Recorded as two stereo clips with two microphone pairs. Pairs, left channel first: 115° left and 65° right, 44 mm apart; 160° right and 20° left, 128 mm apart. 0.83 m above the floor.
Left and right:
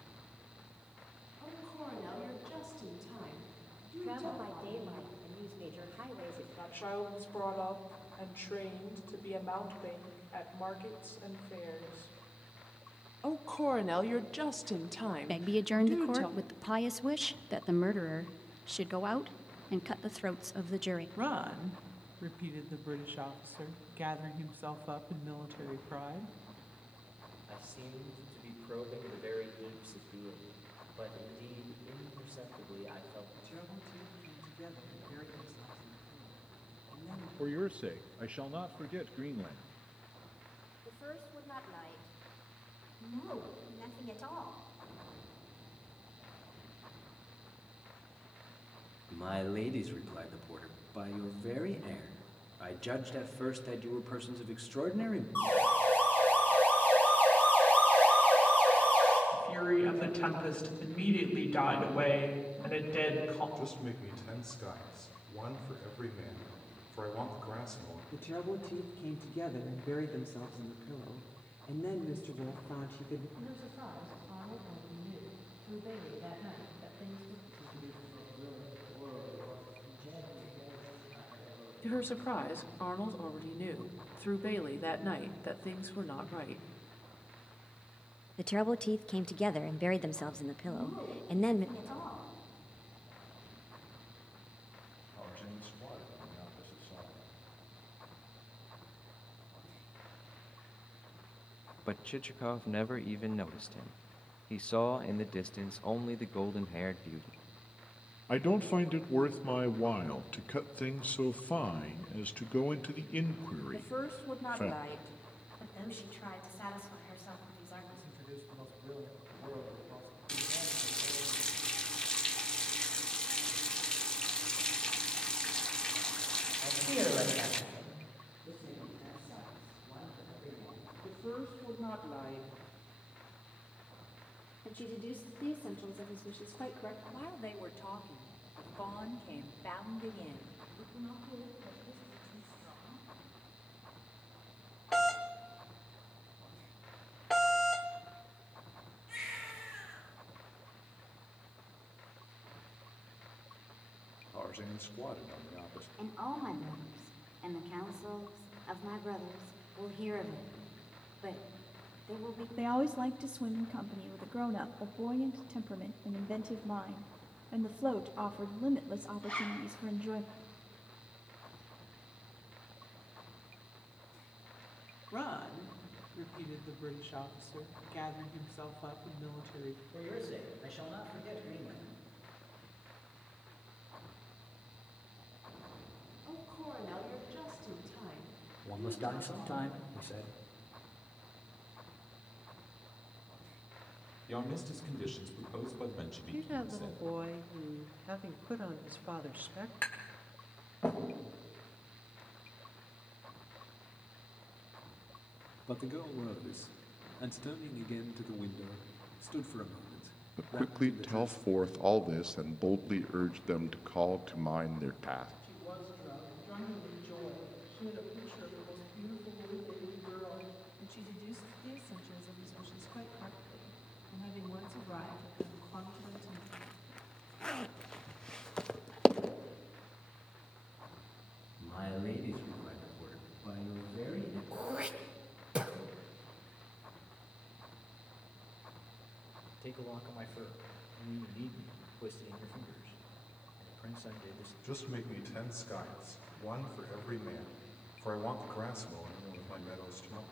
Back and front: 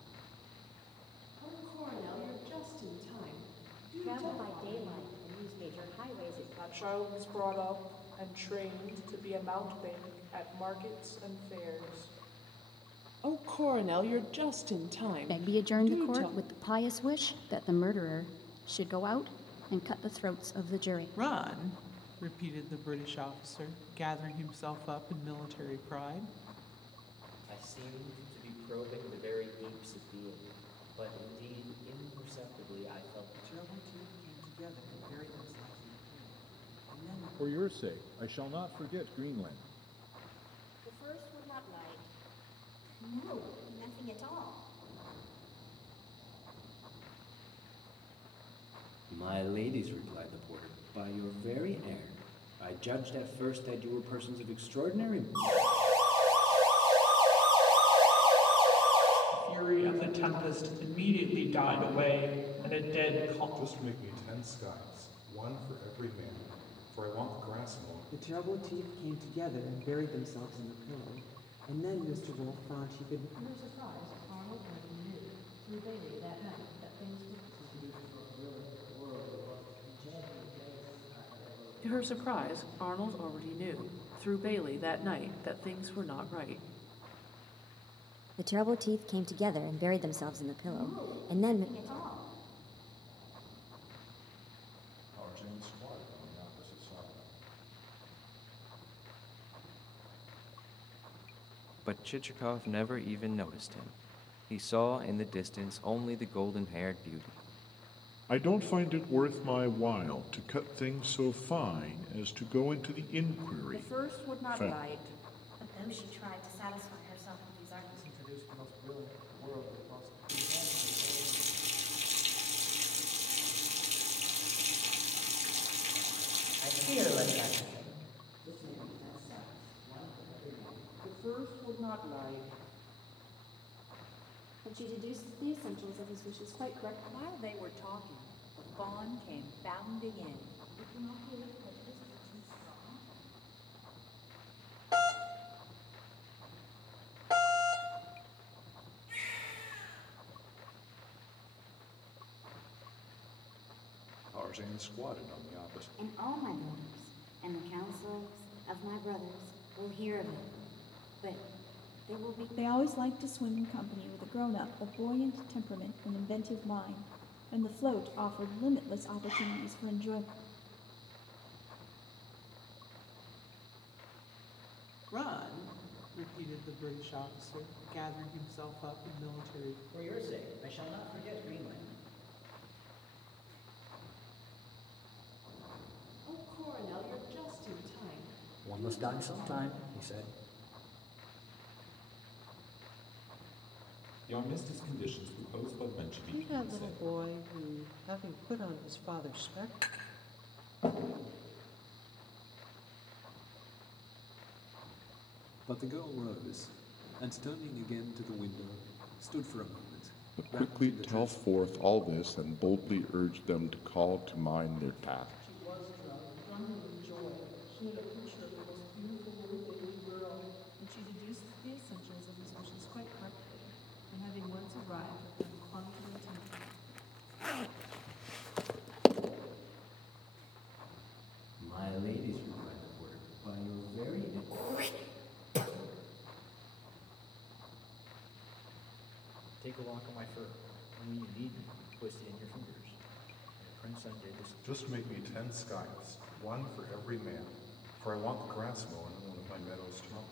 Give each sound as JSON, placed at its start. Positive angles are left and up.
{"t": 1.4, "sound": "a woman speaking", "azimuth_deg": 35, "distance_m": 7.0}
{"t": 4.0, "sound": "a woman speaking", "azimuth_deg": -30, "distance_m": 2.0}
{"t": 6.6, "sound": "a woman speaking", "azimuth_deg": 90, "distance_m": 3.0}
{"t": 13.2, "sound": "a woman speaking", "azimuth_deg": 30, "distance_m": 1.0}
{"t": 15.3, "sound": "a woman speaking", "azimuth_deg": -145, "distance_m": 0.6}
{"t": 21.2, "sound": "a woman speaking", "azimuth_deg": -70, "distance_m": 1.0}
{"t": 27.5, "sound": "a man speaking", "azimuth_deg": -5, "distance_m": 3.0}
{"t": 33.3, "sound": "a woman speaking", "azimuth_deg": 95, "distance_m": 5.5}
{"t": 37.4, "sound": "a man speaking", "azimuth_deg": -15, "distance_m": 0.5}
{"t": 40.9, "sound": "a woman speaking", "azimuth_deg": 160, "distance_m": 2.5}
{"t": 43.0, "sound": "a woman speaking", "azimuth_deg": 175, "distance_m": 3.5}
{"t": 49.1, "sound": "a man speaking", "azimuth_deg": 30, "distance_m": 1.8}
{"t": 55.4, "sound": "a siren", "azimuth_deg": 85, "distance_m": 5.5}
{"t": 59.3, "sound": "a woman speaking", "azimuth_deg": 160, "distance_m": 5.0}
{"t": 63.6, "sound": "a man speaking", "azimuth_deg": 40, "distance_m": 3.0}
{"t": 68.1, "sound": "a woman speaking", "azimuth_deg": 135, "distance_m": 1.5}
{"t": 73.4, "sound": "a woman speaking", "azimuth_deg": -15, "distance_m": 4.5}
{"t": 77.5, "sound": "a man speaking", "azimuth_deg": -10, "distance_m": 7.0}
{"t": 81.8, "sound": "a woman speaking", "azimuth_deg": 125, "distance_m": 1.5}
{"t": 88.4, "sound": "a woman speaking", "azimuth_deg": 55, "distance_m": 0.5}
{"t": 90.7, "sound": "a woman speaking", "azimuth_deg": 100, "distance_m": 9.0}
{"t": 95.2, "sound": "a man speaking", "azimuth_deg": 70, "distance_m": 4.5}
{"t": 101.9, "sound": "a man speaking", "azimuth_deg": 100, "distance_m": 0.5}
{"t": 108.3, "sound": "a man speaking", "azimuth_deg": 125, "distance_m": 0.9}
{"t": 113.7, "sound": "a woman speaking", "azimuth_deg": 130, "distance_m": 2.0}
{"t": 115.6, "sound": "a woman speaking", "azimuth_deg": 90, "distance_m": 5.5}
{"t": 117.9, "sound": "a man speaking", "azimuth_deg": -30, "distance_m": 5.5}
{"t": 120.3, "sound": "a running tap", "azimuth_deg": 45, "distance_m": 1.3}
{"t": 126.6, "sound": "a man speaking", "azimuth_deg": -20, "distance_m": 4.5}
{"t": 128.4, "sound": "a man speaking", "azimuth_deg": 65, "distance_m": 9.5}
{"t": 131.0, "sound": "a woman speaking", "azimuth_deg": 70, "distance_m": 2.0}
{"t": 134.7, "sound": "a woman speaking", "azimuth_deg": 75, "distance_m": 1.6}
{"t": 137.1, "sound": "a woman speaking", "azimuth_deg": 135, "distance_m": 2.0}
{"t": 140.9, "sound": "a woman speaking", "azimuth_deg": -20, "distance_m": 4.5}
{"t": 144.9, "sound": "a doorbell", "azimuth_deg": 35, "distance_m": 1.7}
{"t": 149.1, "sound": "a baby crying", "azimuth_deg": 20, "distance_m": 8.5}
{"t": 154.3, "sound": "a man speaking", "azimuth_deg": 105, "distance_m": 1.9}
{"t": 156.0, "sound": "a woman speaking", "azimuth_deg": 10, "distance_m": 2.0}
{"t": 162.6, "sound": "a woman speaking", "azimuth_deg": -130, "distance_m": 0.9}
{"t": 169.2, "sound": "a zipper", "azimuth_deg": 170, "distance_m": 2.0}
{"t": 175.1, "sound": "a woman speaking", "azimuth_deg": 135, "distance_m": 1.9}
{"t": 179.9, "sound": "a man speaking", "azimuth_deg": 20, "distance_m": 9.5}
{"t": 186.2, "sound": "a woman speaking", "azimuth_deg": 10, "distance_m": 8.5}
{"t": 188.7, "sound": "a man speaking", "azimuth_deg": 85, "distance_m": 2.5}
{"t": 194.3, "sound": "a man speaking", "azimuth_deg": -160, "distance_m": 2.0}
{"t": 196.3, "sound": "a woman speaking", "azimuth_deg": -25, "distance_m": 1.2}
{"t": 199.8, "sound": "tapping", "azimuth_deg": 155, "distance_m": 3.0}
{"t": 205.7, "sound": "a man speaking", "azimuth_deg": 135, "distance_m": 1.4}
{"t": 210.4, "sound": "a man speaking", "azimuth_deg": -135, "distance_m": 0.6}
{"t": 215.4, "sound": "a woman speaking", "azimuth_deg": 155, "distance_m": 5.0}
{"t": 220.8, "sound": "a woman speaking", "azimuth_deg": 130, "distance_m": 6.5}
{"t": 225.4, "sound": "a zipper", "azimuth_deg": 105, "distance_m": 0.5}
{"t": 231.6, "sound": "a man speaking", "azimuth_deg": 80, "distance_m": 6.0}
{"t": 234.5, "sound": "throat clearing", "azimuth_deg": 0, "distance_m": 1.8}
{"t": 239.6, "sound": "a man speaking", "azimuth_deg": 125, "distance_m": 3.0}
{"t": 244.6, "sound": "a man speaking", "azimuth_deg": 120, "distance_m": 4.5}